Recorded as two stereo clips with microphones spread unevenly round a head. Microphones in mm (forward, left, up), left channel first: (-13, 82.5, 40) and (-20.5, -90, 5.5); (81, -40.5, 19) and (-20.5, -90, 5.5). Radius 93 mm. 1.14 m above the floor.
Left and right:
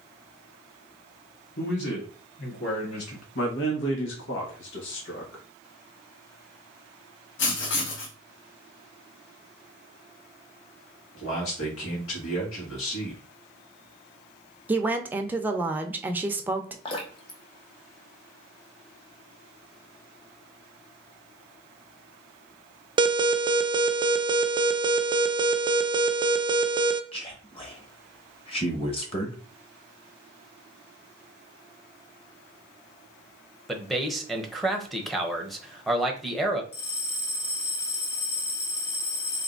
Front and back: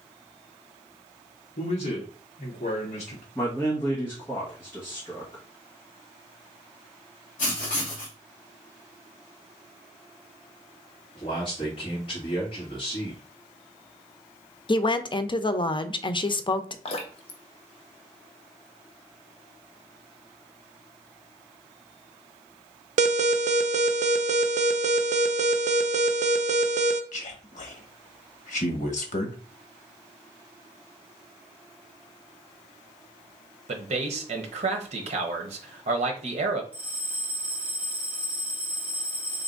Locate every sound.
1.6 s a man speaking: 50° left, 1.1 m; by 3.2 s 75° left, 1.9 m
3.4 s a man speaking: 105° left, 1.2 m
7.4 s writing: 60° left, 1.0 m
11.2 s a man speaking: 90° left, 2 m
14.7 s a woman speaking: 20° right, 0.6 m
16.9 s dripping: 35° left, 0.7 m
23.0 s an alarm: 155° right, 0.5 m
27.1 s a man speaking: 25° left, 1.1 m
33.7 s a man speaking: straight behind, 0.9 m
36.7 s a bell: 110° left, 1.0 m